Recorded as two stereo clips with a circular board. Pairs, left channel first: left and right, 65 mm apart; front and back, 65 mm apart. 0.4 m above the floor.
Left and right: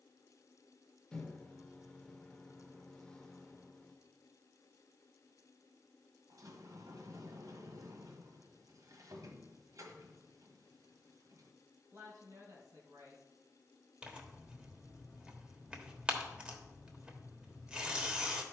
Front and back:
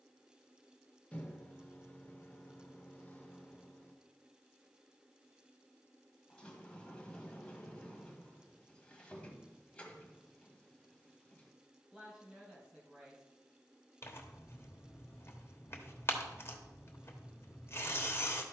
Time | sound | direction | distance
1.1 | a microwave | 30° left | 1.0 m
6.3 | a sliding door | 70° right | 1.4 m
11.9 | a woman speaking | 110° right | 3 m
14.0 | tearing paper | 20° right | 1.2 m